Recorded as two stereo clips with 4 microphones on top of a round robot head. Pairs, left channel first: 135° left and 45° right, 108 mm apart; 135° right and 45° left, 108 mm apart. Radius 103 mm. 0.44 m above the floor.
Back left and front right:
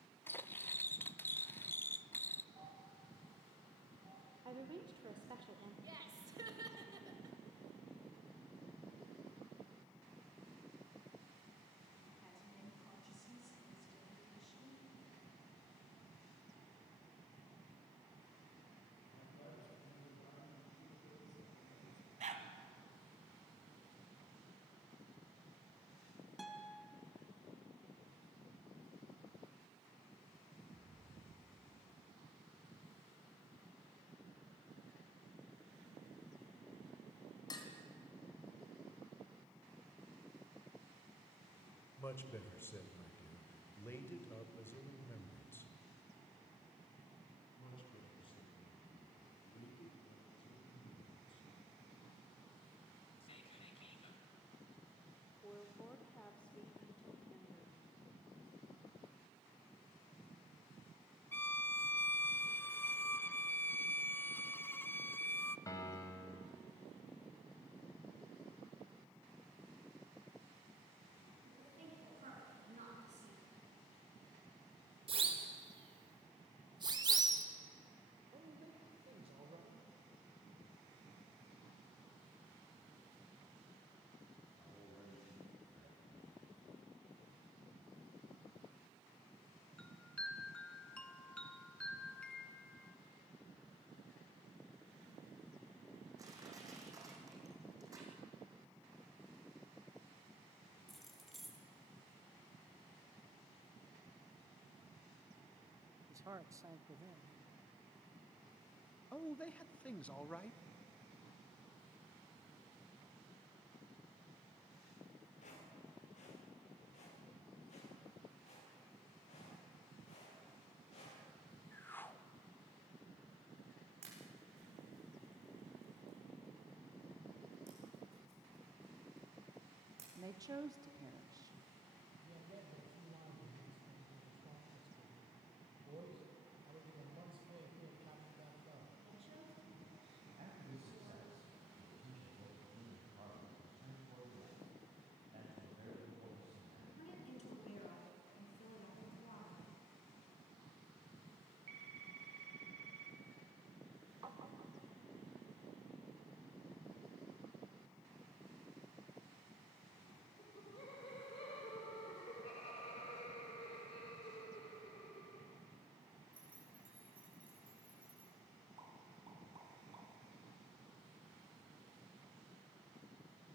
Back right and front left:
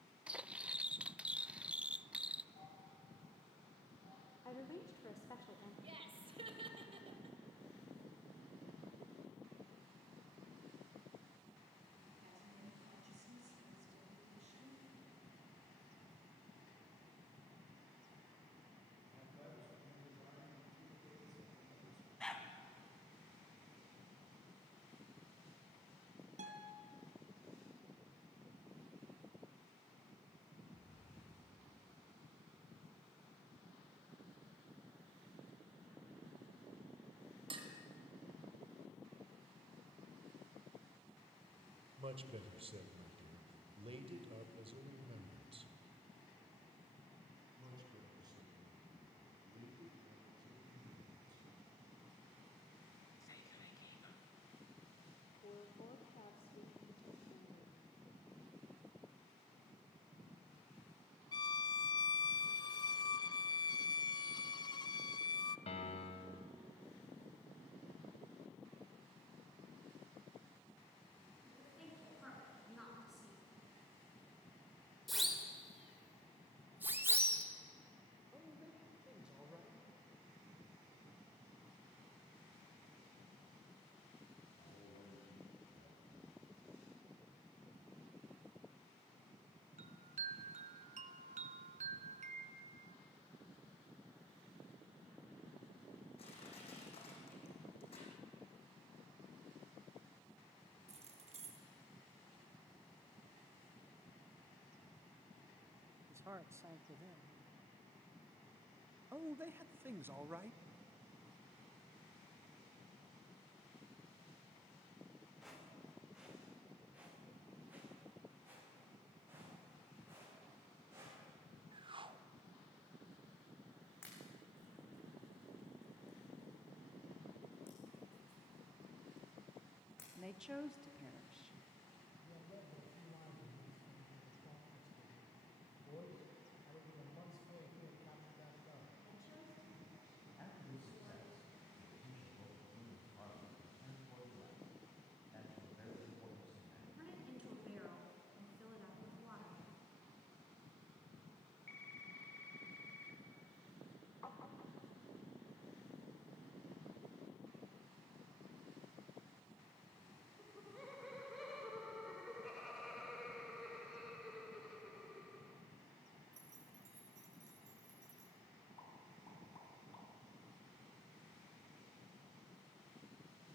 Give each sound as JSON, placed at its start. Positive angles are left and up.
{"t": 0.3, "sound": "cutlery clinking", "azimuth_deg": 105, "distance_m": 0.5}
{"t": 2.5, "sound": "a bell", "azimuth_deg": -100, "distance_m": 3.5}
{"t": 4.5, "sound": "a woman speaking", "azimuth_deg": -80, "distance_m": 1.4}
{"t": 5.8, "sound": "laughter", "azimuth_deg": 10, "distance_m": 3.0}
{"t": 12.2, "sound": "a woman speaking", "azimuth_deg": 50, "distance_m": 4.5}
{"t": 19.0, "sound": "a man speaking", "azimuth_deg": 130, "distance_m": 10.0}
{"t": 22.2, "sound": "a dog barking", "azimuth_deg": -55, "distance_m": 1.9}
{"t": 26.4, "sound": "a guitar", "azimuth_deg": 45, "distance_m": 2.5}
{"t": 30.7, "sound": "an explosion", "azimuth_deg": -110, "distance_m": 6.0}
{"t": 37.5, "sound": "dishes clattering", "azimuth_deg": 80, "distance_m": 3.0}
{"t": 42.0, "sound": "a man speaking", "azimuth_deg": 70, "distance_m": 2.0}
{"t": 47.6, "sound": "a man speaking", "azimuth_deg": 95, "distance_m": 6.0}
{"t": 53.2, "sound": "whispering", "azimuth_deg": 165, "distance_m": 3.0}
{"t": 55.4, "sound": "a woman speaking", "azimuth_deg": -145, "distance_m": 1.4}
{"t": 61.3, "sound": "a violin", "azimuth_deg": -160, "distance_m": 0.5}
{"t": 65.7, "sound": "a piano", "azimuth_deg": -165, "distance_m": 2.0}
{"t": 71.5, "sound": "a woman speaking", "azimuth_deg": -45, "distance_m": 5.5}
{"t": 75.1, "sound": "a siren", "azimuth_deg": -50, "distance_m": 3.0}
{"t": 78.3, "sound": "a man speaking", "azimuth_deg": -40, "distance_m": 2.0}
{"t": 84.5, "sound": "a man speaking", "azimuth_deg": -135, "distance_m": 6.5}
{"t": 89.8, "sound": "a chime", "azimuth_deg": 55, "distance_m": 1.1}
{"t": 96.2, "sound": "crushing", "azimuth_deg": -105, "distance_m": 5.5}
{"t": 100.9, "sound": "keys jangling", "azimuth_deg": 50, "distance_m": 2.5}
{"t": 106.1, "sound": "a man speaking", "azimuth_deg": -5, "distance_m": 0.8}
{"t": 109.1, "sound": "a man speaking", "azimuth_deg": 75, "distance_m": 0.8}
{"t": 115.4, "sound": "footsteps", "azimuth_deg": 130, "distance_m": 7.0}
{"t": 121.7, "sound": "a whoosh", "azimuth_deg": 70, "distance_m": 1.1}
{"t": 124.0, "sound": "a pop", "azimuth_deg": -70, "distance_m": 9.0}
{"t": 130.2, "sound": "a woman speaking", "azimuth_deg": -40, "distance_m": 0.9}
{"t": 132.2, "sound": "a man speaking", "azimuth_deg": -80, "distance_m": 2.5}
{"t": 139.0, "sound": "a woman speaking", "azimuth_deg": -75, "distance_m": 9.0}
{"t": 140.4, "sound": "a man speaking", "azimuth_deg": -65, "distance_m": 4.0}
{"t": 147.0, "sound": "a woman speaking", "azimuth_deg": 120, "distance_m": 5.5}
{"t": 151.7, "sound": "a phone ringing", "azimuth_deg": -65, "distance_m": 3.5}
{"t": 154.2, "sound": "tapping", "azimuth_deg": -80, "distance_m": 1.7}
{"t": 160.4, "sound": "laughter", "azimuth_deg": 130, "distance_m": 2.5}
{"t": 166.3, "sound": "keys jangling", "azimuth_deg": 35, "distance_m": 4.0}
{"t": 168.8, "sound": "a pop", "azimuth_deg": -85, "distance_m": 4.5}